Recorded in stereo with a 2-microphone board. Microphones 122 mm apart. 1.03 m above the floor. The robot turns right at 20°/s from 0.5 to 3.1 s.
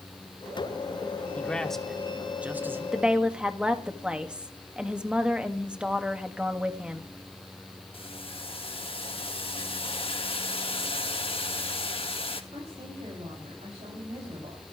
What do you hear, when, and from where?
1.4 s a man speaking: 10° left (ahead or behind), 2 m; by 2.8 s 20° right (ahead or behind), 2 m
2.9 s a woman speaking: 5° right (ahead or behind), 1.9 m
7.9 s boiling: 50° left (ahead or behind), 1.8 m
12.5 s a woman speaking: 65° right (ahead or behind), 7 m